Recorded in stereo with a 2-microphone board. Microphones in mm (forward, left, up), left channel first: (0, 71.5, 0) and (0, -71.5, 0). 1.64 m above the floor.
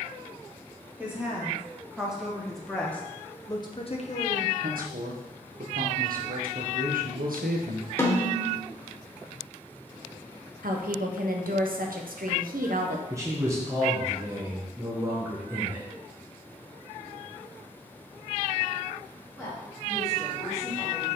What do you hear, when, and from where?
1.0 s a woman speaking: 10° right (ahead or behind), 2.5 m; by 4.5 s 70° left (ahead or behind), 0.8 m
4.6 s a man speaking: 80° right, 1.2 m
8.0 s a snare drum: 15° left (ahead or behind), 1.3 m
10.6 s a woman speaking: 80° right, 0.9 m
13.1 s a man speaking: 20° right (ahead or behind), 1.1 m
19.4 s a woman speaking: centre (ahead or behind), 3.5 m